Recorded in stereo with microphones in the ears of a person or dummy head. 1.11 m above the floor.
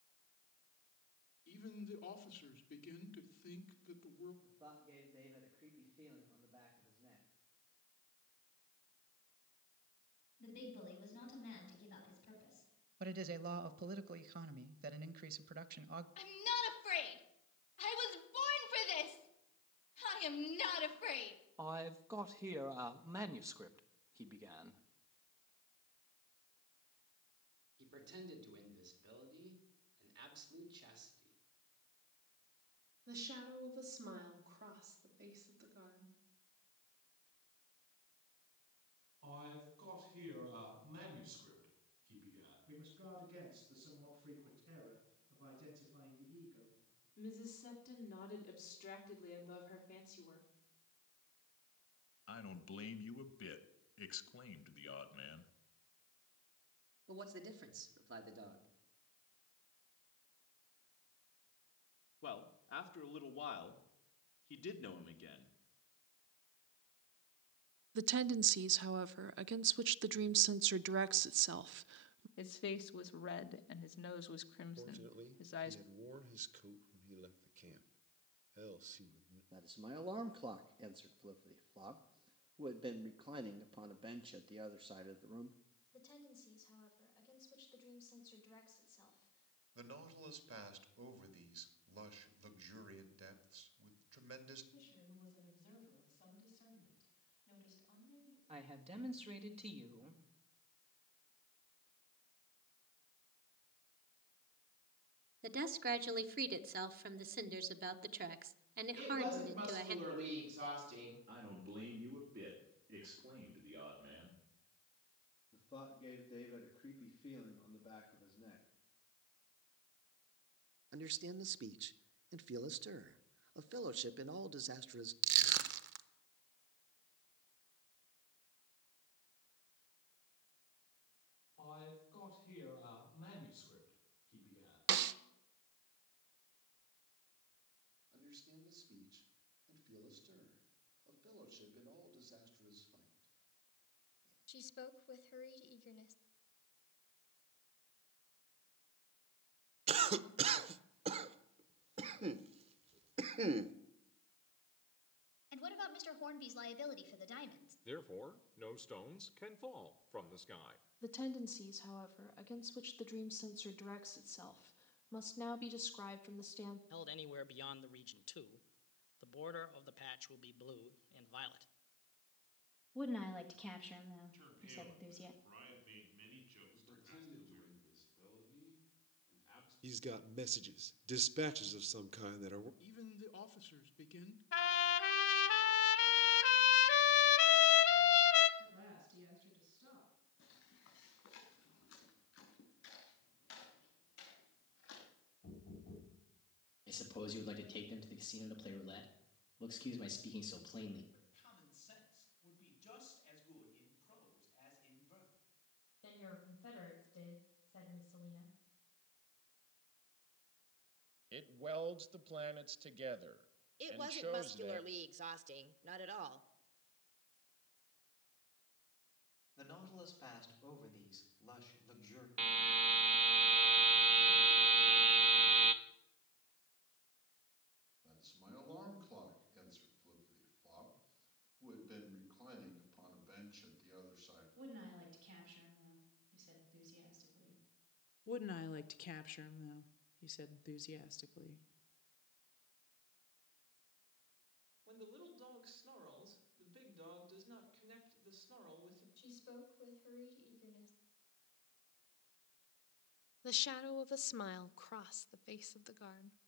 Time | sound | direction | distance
1.5 | a man speaking | 60° left (ahead or behind) | 2 m
4.4 | a man speaking | 25° right (ahead or behind) | 2.5 m
10.4 | a woman speaking | 55° left (ahead or behind) | 8.5 m
13.0 | a man speaking | 55° right (ahead or behind) | 1.0 m
16.2 | a shout | 40° left (ahead or behind) | 1.8 m
21.6 | a man speaking | 15° right (ahead or behind) | 0.9 m
27.8 | a man speaking | 60° right (ahead or behind) | 3 m
33.1 | a woman speaking | 55° right (ahead or behind) | 3 m
39.2 | a man speaking | 80° right | 8 m
42.7 | a man speaking | 80° right | 8.5 m
47.2 | a woman speaking | 50° left (ahead or behind) | 3 m
52.3 | a man speaking | 70° left (ahead or behind) | 1.4 m
57.1 | a man speaking | 65° right (ahead or behind) | 1.9 m
62.2 | a man speaking | 70° left (ahead or behind) | 1.1 m
68.0 | a woman speaking | 65° right (ahead or behind) | 0.6 m
72.4 | a woman speaking | 65° left (ahead or behind) | 0.8 m
74.8 | a man speaking | 40° right (ahead or behind) | 0.9 m
79.5 | a man speaking | 25° right (ahead or behind) | 0.6 m
85.9 | a woman speaking | 15° left (ahead or behind) | 4.5 m
89.8 | a man speaking | 80° right | 1.9 m
94.7 | a woman speaking | 45° left (ahead or behind) | 9 m
98.5 | a man speaking | 30° right (ahead or behind) | 1.9 m
105.4 | a woman speaking | 50° right (ahead or behind) | 0.8 m
109.0 | a woman speaking | 65° right (ahead or behind) | 9 m
111.3 | a man speaking | 50° right (ahead or behind) | 2.5 m
115.5 | a man speaking | 30° left (ahead or behind) | 2 m
120.9 | a man speaking | 65° right (ahead or behind) | 0.7 m
125.2 | crushing | 65° right (ahead or behind) | 0.8 m
131.6 | a man speaking | 55° left (ahead or behind) | 5.5 m
134.9 | a snare drum | 60° right (ahead or behind) | 0.8 m
138.1 | a man speaking | 55° right (ahead or behind) | 3 m
144.5 | a woman speaking | 50° left (ahead or behind) | 1.0 m
149.9 | a cough | 35° right (ahead or behind) | 0.6 m
155.5 | a woman speaking | 80° left | 1.7 m
157.8 | a man speaking | 5° left (ahead or behind) | 0.6 m
161.0 | a woman speaking | 15° left (ahead or behind) | 1.5 m
166.9 | a man speaking | 75° left (ahead or behind) | 0.8 m
172.9 | a woman speaking | centre (ahead or behind) | 1.6 m
174.3 | a man speaking | 80° right | 4 m
176.7 | a man speaking | 25° left (ahead or behind) | 3.5 m
179.8 | a man speaking | 35° right (ahead or behind) | 0.6 m
182.8 | a man speaking | 65° left (ahead or behind) | 1.2 m
184.5 | a trumpet | 70° left (ahead or behind) | 1.0 m
188.6 | a woman speaking | 85° right | 8 m
190.4 | footsteps | 70° left (ahead or behind) | 5 m
195.4 | knocking | 50° left (ahead or behind) | 4.5 m
196.9 | a man speaking | 25° left (ahead or behind) | 1.7 m
201.1 | a man speaking | 40° left (ahead or behind) | 6.5 m
206.0 | a woman speaking | 85° left | 6 m
211.3 | a man speaking | 30° right (ahead or behind) | 0.6 m
213.8 | a woman speaking | 40° right (ahead or behind) | 0.7 m
219.6 | a man speaking | 15° left (ahead or behind) | 4 m
222.4 | a buzzer | 40° right (ahead or behind) | 0.6 m
228.0 | a man speaking | 20° right (ahead or behind) | 4.5 m
234.6 | a woman speaking | 70° right (ahead or behind) | 8.5 m
238.3 | a woman speaking | 45° left (ahead or behind) | 0.6 m
244.9 | a woman speaking | 70° right (ahead or behind) | 3.5 m
249.2 | a woman speaking | 65° left (ahead or behind) | 4.5 m
253.4 | a woman speaking | 60° left (ahead or behind) | 0.5 m